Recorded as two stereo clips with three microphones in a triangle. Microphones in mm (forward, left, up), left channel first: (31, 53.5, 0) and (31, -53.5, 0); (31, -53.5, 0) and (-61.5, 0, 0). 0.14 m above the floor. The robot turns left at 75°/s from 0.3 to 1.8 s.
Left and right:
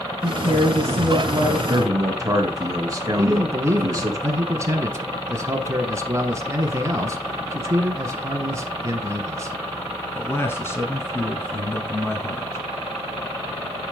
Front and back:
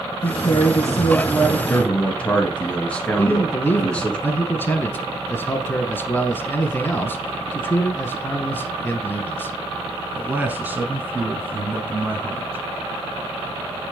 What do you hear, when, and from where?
0.2 s a woman speaking: 40° right, 4 m; by 1.6 s 140° right, 4 m
1.7 s a man speaking: 85° right, 1.8 m; by 4.2 s 95° right, 1.8 m
3.2 s a man speaking: 75° right, 1.1 m
10.1 s a man speaking: 110° left, 1.6 m